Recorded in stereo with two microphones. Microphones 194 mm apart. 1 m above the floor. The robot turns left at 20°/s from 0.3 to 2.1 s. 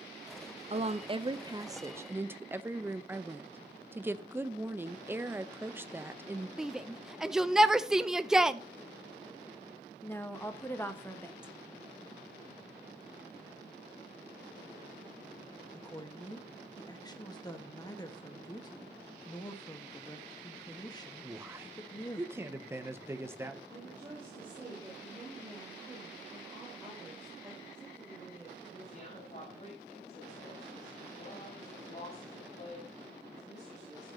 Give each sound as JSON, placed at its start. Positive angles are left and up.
{"t": 0.7, "sound": "a woman speaking", "side_deg": -35, "distance_m": 0.7}
{"t": 6.6, "sound": "a shout", "side_deg": 0, "distance_m": 0.6}
{"t": 10.0, "sound": "a woman speaking", "side_deg": 10, "distance_m": 1.3}
{"t": 15.7, "sound": "a woman speaking", "side_deg": 20, "distance_m": 1.4}
{"t": 21.2, "sound": "a man speaking", "side_deg": -10, "distance_m": 1.0}
{"t": 23.7, "sound": "a woman speaking", "side_deg": -10, "distance_m": 6.0}
{"t": 28.7, "sound": "a woman speaking", "side_deg": 35, "distance_m": 5.5}